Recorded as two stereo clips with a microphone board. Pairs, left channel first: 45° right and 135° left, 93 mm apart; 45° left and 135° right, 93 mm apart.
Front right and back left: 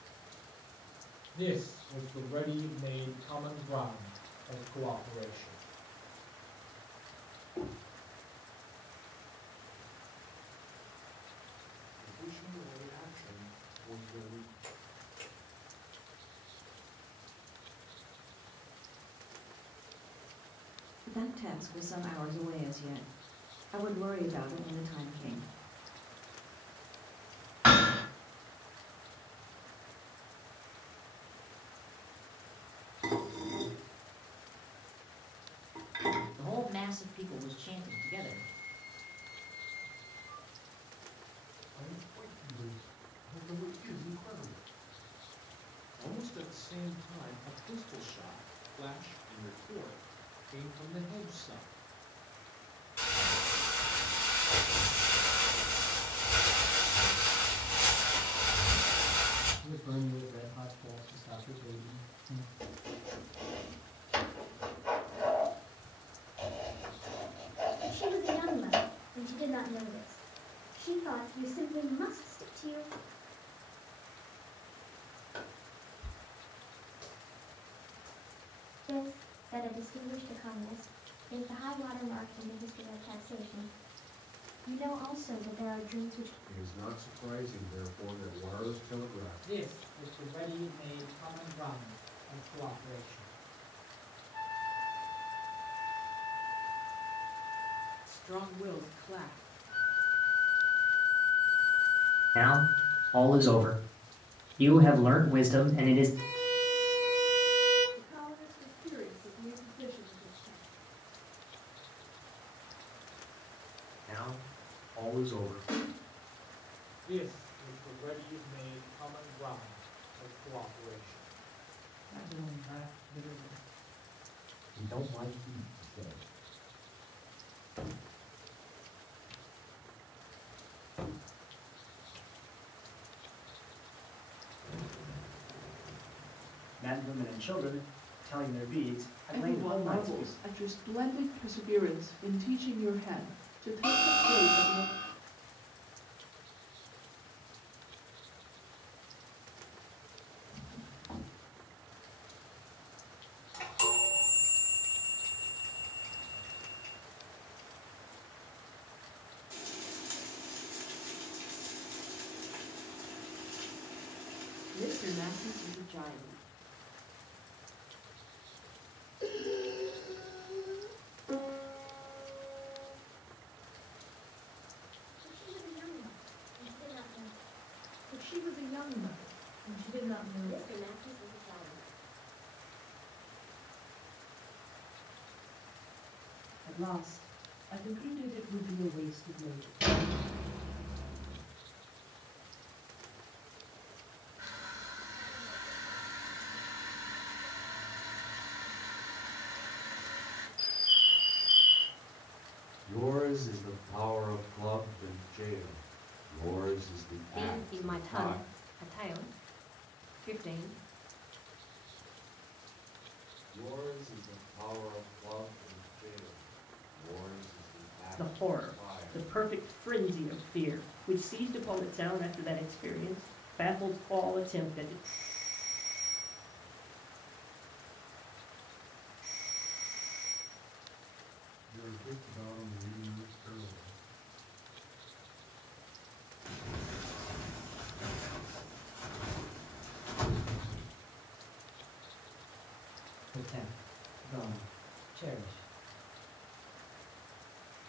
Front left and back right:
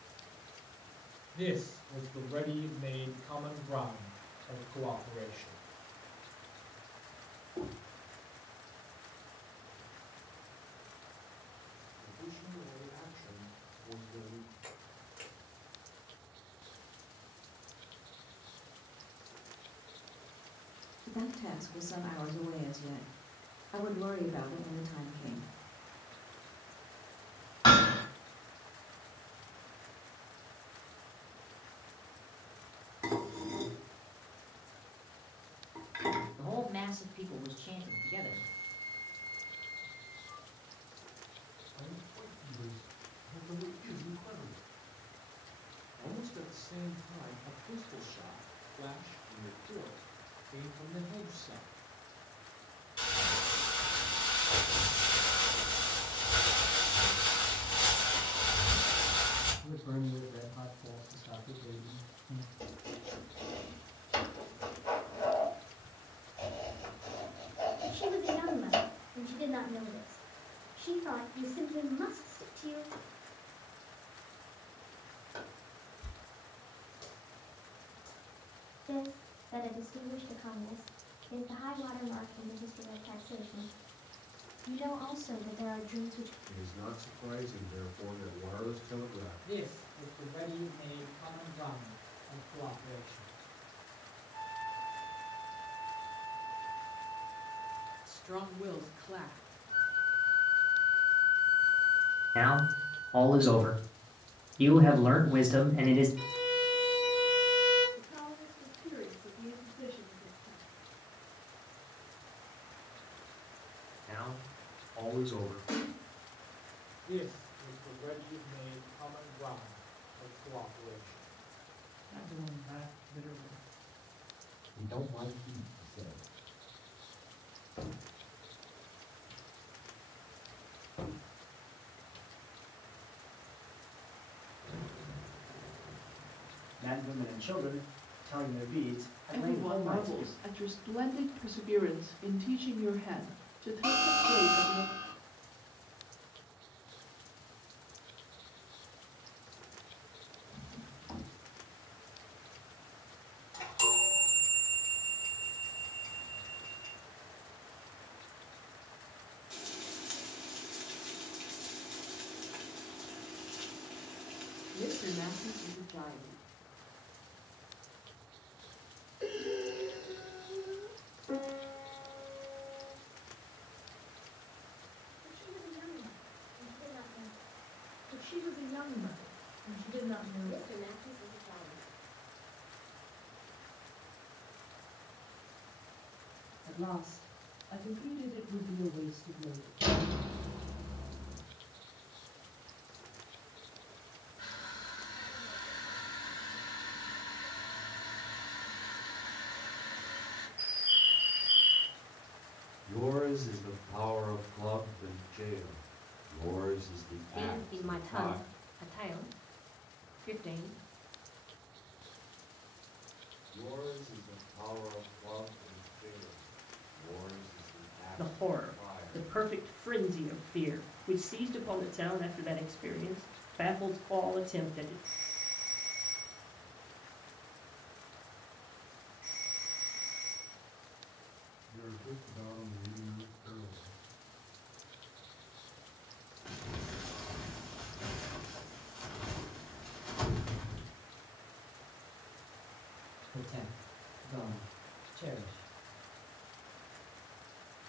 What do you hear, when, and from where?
1.4 s a man speaking: 40° right, 1.3 m
7.5 s knocking: 110° right, 0.9 m
12.0 s a man speaking: 75° left, 1.6 m
14.6 s a camera shutter: 65° right, 1.2 m
21.1 s a woman speaking: 70° left, 0.9 m
27.6 s hammering: 65° left, 1.8 m
33.0 s dishes clattering: 175° left, 0.7 m
36.4 s a man speaking: 160° right, 0.8 m
37.9 s a flute: 35° right, 1.4 m
41.8 s a man speaking: 15° left, 2.5 m
46.0 s a man speaking: 135° right, 0.9 m
53.0 s crumpling: 20° left, 1.9 m
59.6 s a man speaking: 75° left, 2 m
62.6 s chopping: 25° left, 2 m
67.8 s a woman speaking: 85° right, 1.3 m
72.9 s chopping: 160° right, 1.8 m
76.0 s a dropped coin: 60° left, 1.6 m
78.9 s a woman speaking: 20° left, 2.5 m
84.7 s a woman speaking: 80° left, 0.8 m
86.5 s a man speaking: 105° right, 1.4 m
89.5 s a man speaking: 25° left, 2.5 m
94.3 s a trumpet: 70° left, 1.7 m
98.1 s a woman speaking: 60° right, 0.7 m
99.7 s a flute: 30° left, 0.7 m
102.3 s a man speaking: 165° left, 0.7 m
106.2 s a violin: 150° left, 0.8 m
108.0 s a woman speaking: 85° left, 1.0 m
114.1 s a man speaking: 15° right, 0.8 m
115.7 s a snare drum: 25° left, 2 m
117.0 s a man speaking: 45° left, 1.4 m
122.1 s a woman speaking: 85° right, 0.7 m
124.8 s a man speaking: 20° left, 2 m
127.8 s a cupboard door: 40° left, 0.5 m
134.6 s a crack: 160° right, 0.7 m
136.8 s a man speaking: 130° right, 1.4 m
139.3 s a woman speaking: 165° left, 0.7 m
143.8 s an alarm: 100° right, 0.8 m
150.5 s a drawer: 70° right, 1.4 m
153.5 s a chime: 20° left, 2.5 m
159.5 s frying: 150° left, 1.2 m
164.7 s a woman speaking: 65° left, 0.7 m
169.2 s breathing: 60° right, 0.6 m
171.3 s a piano: 75° left, 1.3 m
175.2 s a woman speaking: 110° right, 1.6 m
178.1 s a woman speaking: 170° right, 1.2 m
180.4 s a woman speaking: 75° left, 1.8 m
186.7 s a woman speaking: 50° left, 2.0 m
189.8 s a door slam: 150° right, 1.5 m
194.4 s crushing: 80° left, 0.7 m
200.6 s a bird: 65° right, 0.6 m
202.9 s a man speaking: 5° right, 1.2 m
207.3 s a woman speaking: 10° left, 0.7 m
213.5 s a man speaking: 65° left, 1.6 m
218.2 s a man speaking: 65° right, 0.6 m
225.0 s a doorbell: 115° right, 1.2 m
231.7 s a man speaking: 30° left, 2 m
236.4 s crumpling: 25° right, 1.3 m
243.3 s a man speaking: 155° right, 1.7 m